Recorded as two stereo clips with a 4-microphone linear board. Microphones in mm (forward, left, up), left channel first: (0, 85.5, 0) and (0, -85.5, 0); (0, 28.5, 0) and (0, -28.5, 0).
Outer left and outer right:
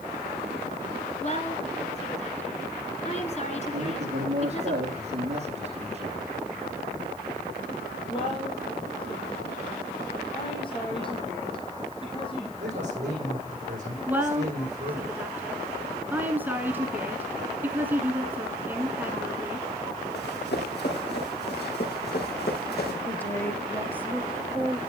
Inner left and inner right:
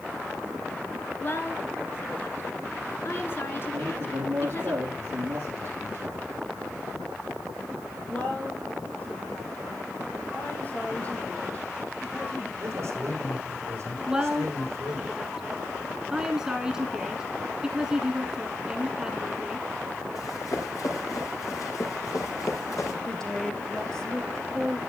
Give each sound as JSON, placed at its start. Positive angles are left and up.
{"t": 1.2, "sound": "a woman speaking", "side_deg": 40, "distance_m": 1.8}
{"t": 3.7, "sound": "a man speaking", "side_deg": -40, "distance_m": 5.0}
{"t": 8.1, "sound": "a woman speaking", "side_deg": 30, "distance_m": 4.5}
{"t": 12.6, "sound": "a man speaking", "side_deg": -45, "distance_m": 7.0}
{"t": 14.1, "sound": "a woman speaking", "side_deg": -10, "distance_m": 1.3}
{"t": 20.1, "sound": "running footsteps", "side_deg": 75, "distance_m": 7.5}
{"t": 23.1, "sound": "a woman speaking", "side_deg": 10, "distance_m": 2.5}